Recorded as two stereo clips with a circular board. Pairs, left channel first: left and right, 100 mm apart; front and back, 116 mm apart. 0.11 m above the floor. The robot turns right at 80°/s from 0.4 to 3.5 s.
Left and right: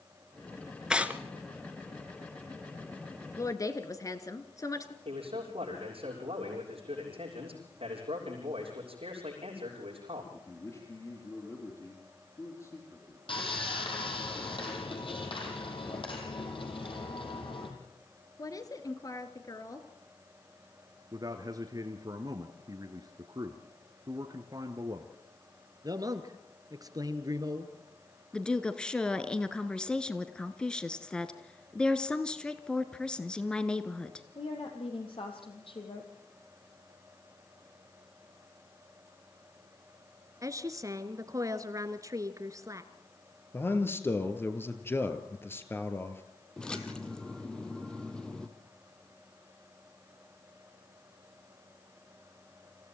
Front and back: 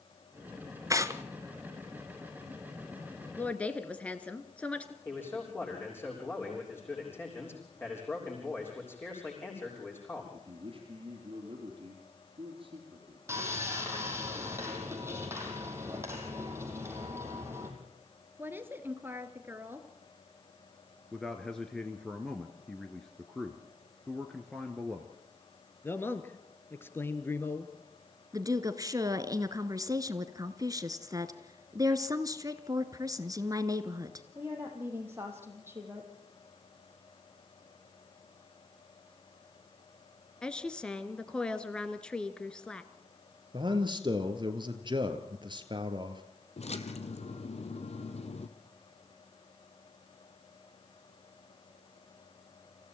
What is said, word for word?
Lord David was handsome, so much... He was so fluttered and so glowing with his good intentions that his broken voice would scarcely answer to his call. If you wish to use your liberty, do it secretly. What is it? Inquired the girl. Without hesitating for a moment, he released the crew, who were confined below. The monk, exclaimed Grimaud. The Duke of Shire, in a conversation with Confucius, said, "There are some straightforward persons in my neighborhood." "We are not leaving Sawston," she wrote. As she sang, the coils around the tree grew slack. Behind the stove there was a jug with the spout off.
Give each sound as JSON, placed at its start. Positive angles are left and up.
{"t": 0.9, "sound": "tearing paper", "azimuth_deg": -165, "distance_m": 0.8}
{"t": 3.4, "sound": "a woman speaking", "azimuth_deg": 60, "distance_m": 1.5}
{"t": 5.0, "sound": "a man speaking", "azimuth_deg": -70, "distance_m": 7.0}
{"t": 10.3, "sound": "a man speaking", "azimuth_deg": 145, "distance_m": 4.0}
{"t": 13.3, "sound": "sawing", "azimuth_deg": 115, "distance_m": 3.5}
{"t": 18.4, "sound": "a woman speaking", "azimuth_deg": 115, "distance_m": 1.7}
{"t": 21.1, "sound": "a man speaking", "azimuth_deg": -85, "distance_m": 1.4}
{"t": 25.8, "sound": "a man speaking", "azimuth_deg": -60, "distance_m": 1.4}
{"t": 28.3, "sound": "a woman speaking", "azimuth_deg": 165, "distance_m": 1.2}
{"t": 34.4, "sound": "a woman speaking", "azimuth_deg": 110, "distance_m": 4.0}
{"t": 40.4, "sound": "a woman speaking", "azimuth_deg": -75, "distance_m": 1.2}
{"t": 43.5, "sound": "a man speaking", "azimuth_deg": 150, "distance_m": 1.7}
{"t": 46.6, "sound": "a splash", "azimuth_deg": 10, "distance_m": 1.6}